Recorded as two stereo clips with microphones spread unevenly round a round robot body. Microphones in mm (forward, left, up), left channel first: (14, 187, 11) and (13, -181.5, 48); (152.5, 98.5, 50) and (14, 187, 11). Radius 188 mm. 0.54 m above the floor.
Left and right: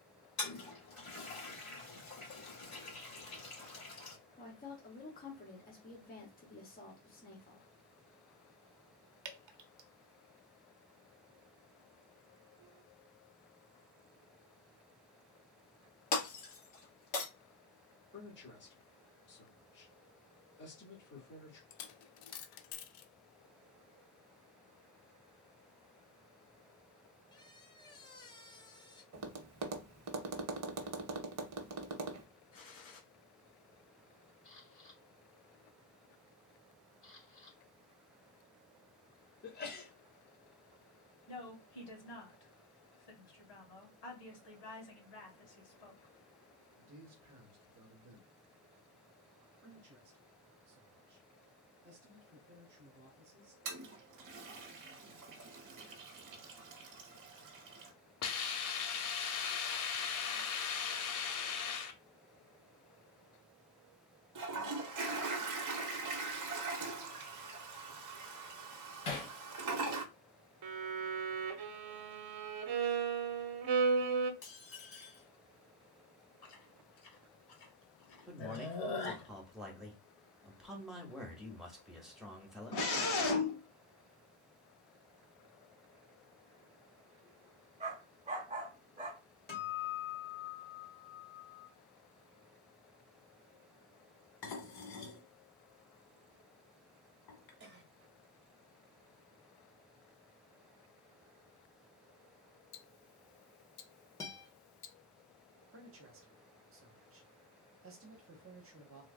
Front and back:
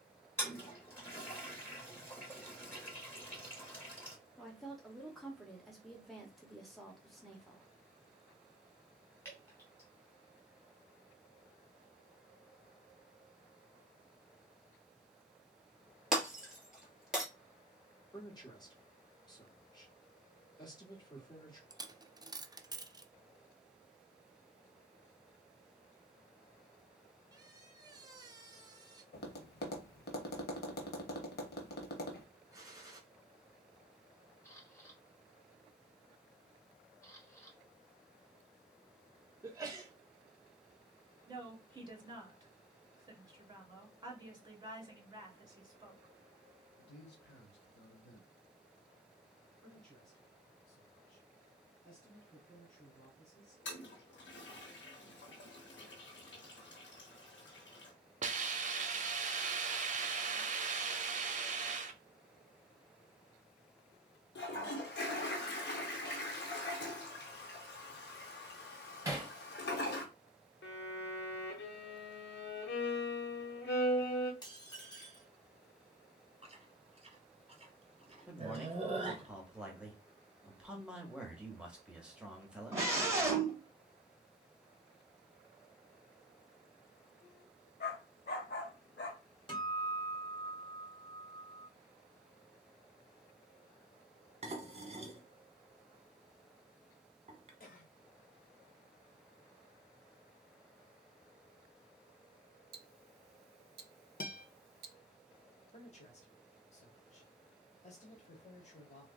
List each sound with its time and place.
0.4 s a toilet flushing: 50° left, 2.5 m
4.4 s a woman speaking: 85° left, 1.1 m
9.2 s dripping: 120° right, 0.6 m
16.1 s breaking glass: 55° left, 2 m
18.1 s a man speaking: 40° left, 1.8 m
21.7 s a dropped coin: 80° left, 0.7 m
27.3 s a squeak: 150° left, 0.6 m
29.1 s tapping: 45° right, 0.6 m
32.5 s a gunshot: 75° left, 1.9 m
34.4 s a camera shutter: 45° left, 2 m
39.4 s a sneeze: 120° left, 0.8 m
41.3 s a woman speaking: 85° left, 2.5 m
46.8 s a man speaking: 45° right, 1.6 m
49.6 s a man speaking: 140° right, 1.5 m
53.6 s a toilet flushing: 50° right, 0.9 m
58.2 s a hiss: 130° left, 0.7 m
64.3 s a toilet flushing: 50° right, 0.8 m
69.0 s hammering: 80° left, 2.5 m
70.6 s a violin: 60° right, 0.7 m
74.4 s dishes clattering: 40° left, 1.5 m
76.4 s chewing: 95° left, 1.5 m
78.3 s a man speaking: 165° left, 0.9 m
82.7 s a scream: 75° left, 2.5 m
87.8 s a dog barking: 20° right, 1.2 m
89.5 s a guitar: 30° left, 2 m
94.4 s dishes clattering: 105° left, 1.1 m
97.6 s a cough: 35° right, 1.6 m
102.7 s ticking: 120° left, 0.6 m
104.2 s a guitar: 10° left, 0.7 m
105.7 s a man speaking: 60° right, 1.2 m